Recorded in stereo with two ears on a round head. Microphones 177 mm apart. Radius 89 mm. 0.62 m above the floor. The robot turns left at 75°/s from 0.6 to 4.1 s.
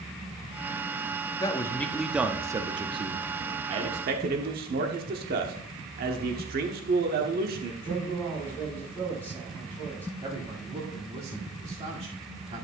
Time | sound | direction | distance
1.4 | a man speaking | 20° left (ahead or behind) | 0.6 m
3.7 | a man speaking | 30° right | 1.1 m
7.8 | a man speaking | 10° left (ahead or behind) | 4.5 m
10.2 | a man speaking | 30° right (ahead or behind) | 1.6 m